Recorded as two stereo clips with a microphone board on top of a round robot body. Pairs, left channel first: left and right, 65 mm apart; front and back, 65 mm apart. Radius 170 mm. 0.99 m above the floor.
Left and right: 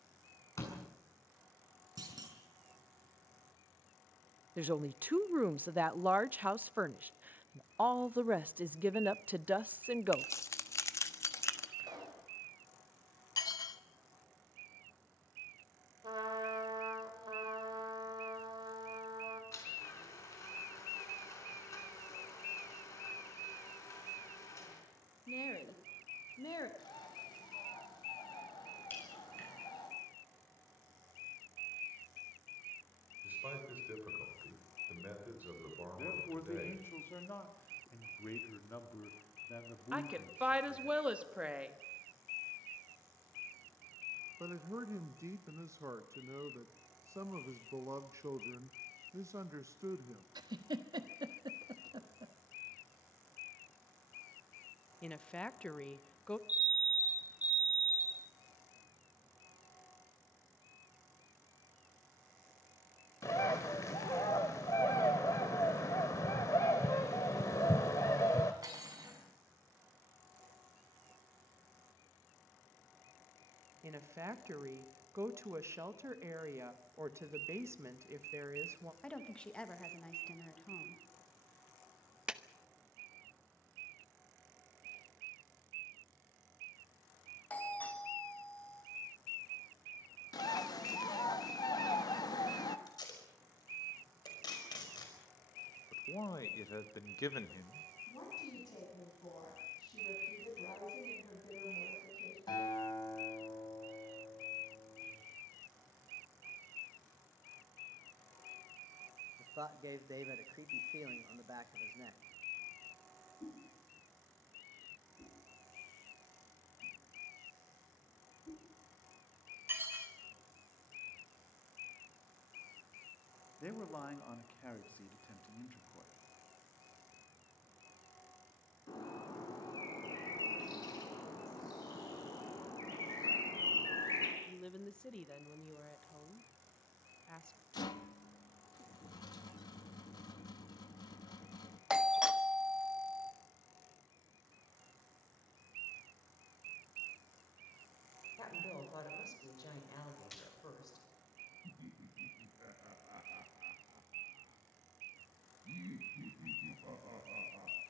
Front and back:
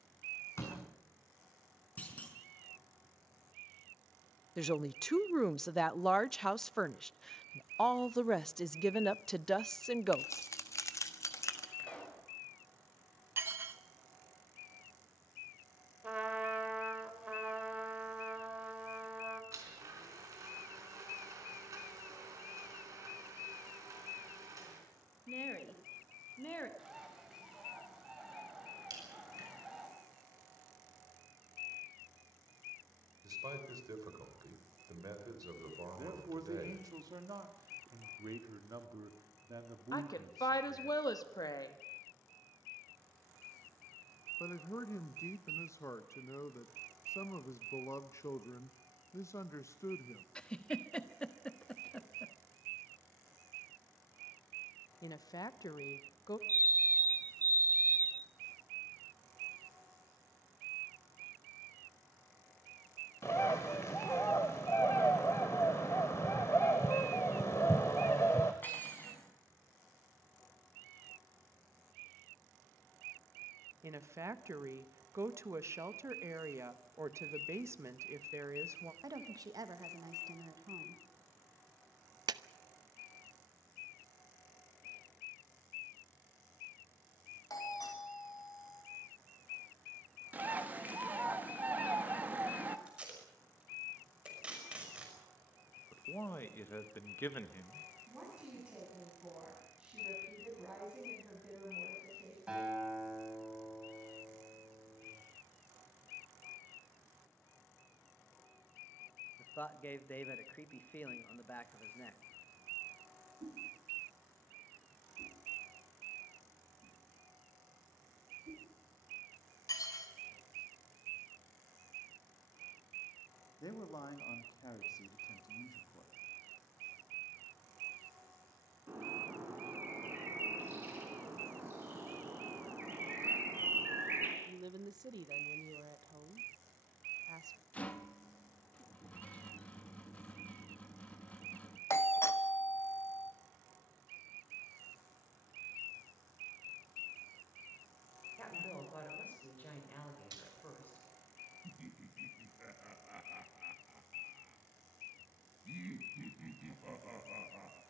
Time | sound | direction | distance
0.6 | a door slam | 50° left | 7.5 m
2.0 | a clunk | 70° right | 5 m
4.6 | a woman speaking | 75° right | 0.5 m
10.1 | keys jangling | 45° left | 1.3 m
11.8 | a pop | 70° right | 6.5 m
13.4 | dishes clattering | 120° left | 0.5 m
16.0 | a trumpet | 110° right | 2.5 m
19.5 | a blender | 135° left | 4.5 m
25.3 | a woman speaking | 65° left | 2 m
26.8 | a bird | 100° left | 4 m
28.9 | a crack | 155° left | 7.5 m
33.2 | a man speaking | 155° right | 4 m
36.0 | a man speaking | 150° left | 2.0 m
39.9 | a woman speaking | 20° right | 2.5 m
44.4 | a man speaking | 45° right | 0.9 m
50.4 | a giggle | 75° right | 1.2 m
55.0 | a woman speaking | 15° left | 0.9 m
56.5 | a fire alarm | 155° right | 6 m
63.2 | a bird | 60° left | 0.8 m
68.6 | cutlery clinking | 60° right | 6 m
73.8 | a woman speaking | 135° right | 1.5 m
79.0 | a woman speaking | 165° left | 2.0 m
82.3 | a clap | 170° right | 0.7 m
87.5 | a doorbell | 25° left | 5.5 m
90.3 | a bird | 115° left | 1.6 m
92.9 | tape being pulled | 105° left | 5.5 m
95.9 | a man speaking | 55° left | 1.5 m
98.1 | a woman speaking | 105° left | 7.5 m
102.5 | a guitar | 105° left | 7.5 m
109.4 | a man speaking | 60° right | 1.5 m
113.4 | a whoosh | 150° left | 7.5 m
119.7 | dishes clattering | 35° right | 3.5 m
123.6 | a man speaking | 20° left | 2.0 m
128.9 | a bird | 120° left | 4.5 m
134.4 | a woman speaking | 165° left | 0.8 m
137.7 | a rattle | 70° left | 0.8 m
141.9 | a doorbell | 15° right | 1.7 m
148.4 | a woman speaking | 65° left | 4.5 m
150.3 | a splash | 175° left | 3 m
151.6 | laughter | 105° right | 2 m